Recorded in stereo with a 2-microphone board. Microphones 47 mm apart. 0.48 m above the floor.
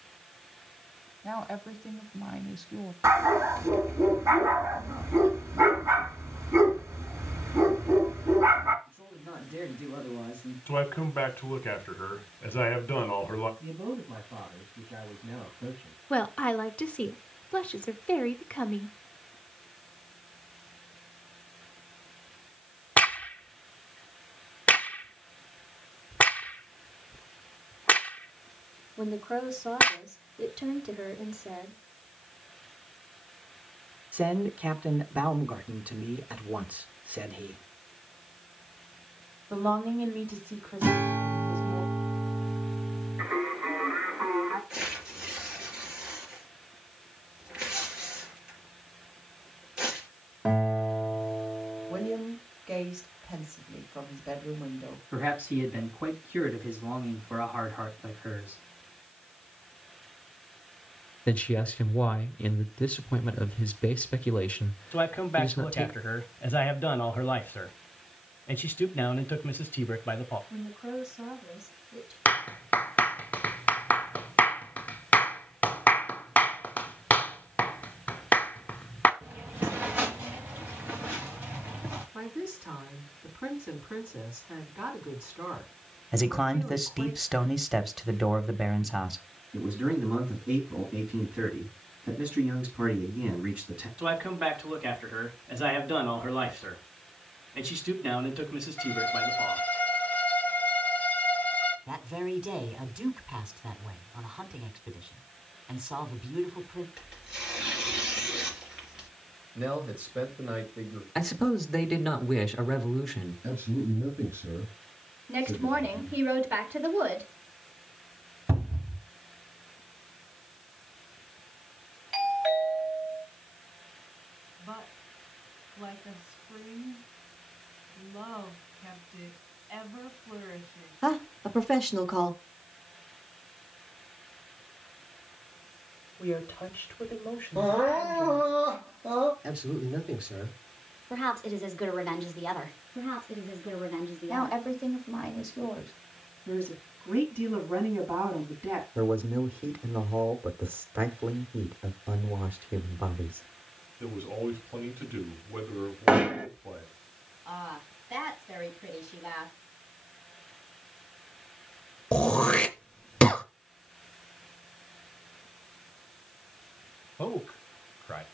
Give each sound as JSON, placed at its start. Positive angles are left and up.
{"t": 1.2, "sound": "a woman speaking", "side_deg": 5, "distance_m": 0.9}
{"t": 3.0, "sound": "a dog barking", "side_deg": -85, "distance_m": 1.4}
{"t": 8.8, "sound": "a man speaking", "side_deg": -35, "distance_m": 4.0}
{"t": 10.7, "sound": "a man speaking", "side_deg": 45, "distance_m": 1.3}
{"t": 13.6, "sound": "a man speaking", "side_deg": -20, "distance_m": 2.5}
{"t": 16.1, "sound": "a woman speaking", "side_deg": 25, "distance_m": 0.7}
{"t": 23.0, "sound": "a crack", "side_deg": 30, "distance_m": 0.6}
{"t": 29.0, "sound": "a woman speaking", "side_deg": -10, "distance_m": 1.3}
{"t": 34.1, "sound": "a man speaking", "side_deg": -30, "distance_m": 0.9}
{"t": 39.5, "sound": "a woman speaking", "side_deg": -35, "distance_m": 3.0}
{"t": 40.8, "sound": "a guitar", "side_deg": -40, "distance_m": 2.0}
{"t": 43.2, "sound": "singing", "side_deg": -45, "distance_m": 3.5}
{"t": 44.7, "sound": "tearing paper", "side_deg": -15, "distance_m": 3.0}
{"t": 50.5, "sound": "a guitar", "side_deg": -10, "distance_m": 1.4}
{"t": 51.9, "sound": "a woman speaking", "side_deg": -5, "distance_m": 2.5}
{"t": 55.1, "sound": "a man speaking", "side_deg": -30, "distance_m": 3.5}
{"t": 61.3, "sound": "a man speaking", "side_deg": 30, "distance_m": 0.7}
{"t": 64.9, "sound": "a man speaking", "side_deg": 45, "distance_m": 0.8}
{"t": 70.5, "sound": "a woman speaking", "side_deg": -15, "distance_m": 4.0}
{"t": 72.2, "sound": "a clap", "side_deg": 35, "distance_m": 0.9}
{"t": 79.2, "sound": "footsteps", "side_deg": -35, "distance_m": 2.0}
{"t": 82.1, "sound": "a woman speaking", "side_deg": -30, "distance_m": 5.0}
{"t": 86.1, "sound": "a man speaking", "side_deg": -5, "distance_m": 0.8}
{"t": 89.5, "sound": "a man speaking", "side_deg": -25, "distance_m": 4.0}
{"t": 94.0, "sound": "a man speaking", "side_deg": -15, "distance_m": 3.5}
{"t": 98.8, "sound": "a violin", "side_deg": 35, "distance_m": 0.8}
{"t": 101.9, "sound": "a man speaking", "side_deg": -25, "distance_m": 1.4}
{"t": 107.0, "sound": "tearing paper", "side_deg": -10, "distance_m": 3.0}
{"t": 109.5, "sound": "a man speaking", "side_deg": -25, "distance_m": 2.5}
{"t": 111.2, "sound": "a man speaking", "side_deg": 5, "distance_m": 1.0}
{"t": 113.4, "sound": "a man speaking", "side_deg": -60, "distance_m": 3.0}
{"t": 115.3, "sound": "a woman speaking", "side_deg": -45, "distance_m": 1.8}
{"t": 118.5, "sound": "a cupboard door", "side_deg": -65, "distance_m": 1.1}
{"t": 122.1, "sound": "a doorbell", "side_deg": 5, "distance_m": 3.0}
{"t": 124.6, "sound": "a woman speaking", "side_deg": -20, "distance_m": 4.0}
{"t": 131.0, "sound": "a woman speaking", "side_deg": 0, "distance_m": 1.0}
{"t": 136.2, "sound": "a woman speaking", "side_deg": 40, "distance_m": 1.7}
{"t": 137.6, "sound": "crying", "side_deg": -25, "distance_m": 4.5}
{"t": 139.4, "sound": "a man speaking", "side_deg": -20, "distance_m": 1.3}
{"t": 141.1, "sound": "a woman speaking", "side_deg": 10, "distance_m": 1.8}
{"t": 142.9, "sound": "a woman speaking", "side_deg": -30, "distance_m": 3.5}
{"t": 144.3, "sound": "a woman speaking", "side_deg": 5, "distance_m": 2.0}
{"t": 146.5, "sound": "a woman speaking", "side_deg": -45, "distance_m": 5.0}
{"t": 148.9, "sound": "a man speaking", "side_deg": -45, "distance_m": 1.1}
{"t": 154.0, "sound": "a man speaking", "side_deg": -50, "distance_m": 2.5}
{"t": 156.1, "sound": "hammering", "side_deg": -20, "distance_m": 0.8}
{"t": 157.4, "sound": "a woman speaking", "side_deg": -10, "distance_m": 3.5}
{"t": 162.1, "sound": "throat clearing", "side_deg": 25, "distance_m": 0.6}
{"t": 167.2, "sound": "a man speaking", "side_deg": 35, "distance_m": 0.9}